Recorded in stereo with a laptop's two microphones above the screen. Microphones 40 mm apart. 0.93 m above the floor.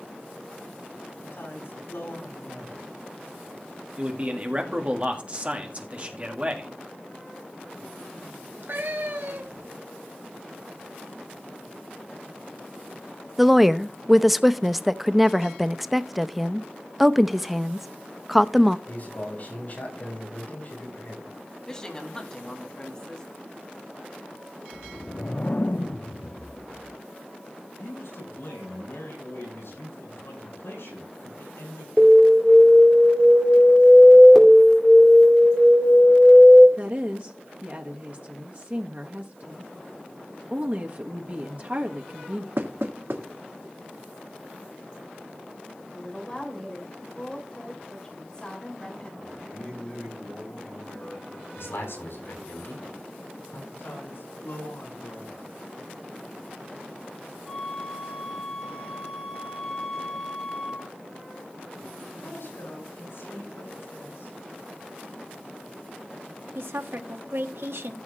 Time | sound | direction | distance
1.2 | a man speaking | 70° left (ahead or behind) | 6 m
4.0 | a man speaking | 35° right (ahead or behind) | 1.7 m
8.4 | a cat meowing | 65° right (ahead or behind) | 2 m
13.4 | a woman speaking | 5° right (ahead or behind) | 0.7 m
18.9 | a man speaking | 40° left (ahead or behind) | 4.5 m
21.7 | a woman speaking | 15° left (ahead or behind) | 1.8 m
24.7 | a whoosh | 40° left (ahead or behind) | 0.6 m
27.8 | a man speaking | 80° left | 8.5 m
32.0 | an alarm | 10° right (ahead or behind) | 2 m
36.8 | a woman speaking | 45° right (ahead or behind) | 1.3 m
42.6 | knocking | 65° right (ahead or behind) | 1.3 m
45.9 | a woman speaking | 20° left (ahead or behind) | 3 m
49.2 | a man speaking | 25° left (ahead or behind) | 5 m
51.5 | a man speaking | 75° left (ahead or behind) | 6.5 m
53.7 | a man speaking | 70° left (ahead or behind) | 7 m
57.5 | a flute | centre (ahead or behind) | 3 m
62.2 | a woman speaking | 65° left (ahead or behind) | 9.5 m
66.5 | a woman speaking | 80° right | 1.2 m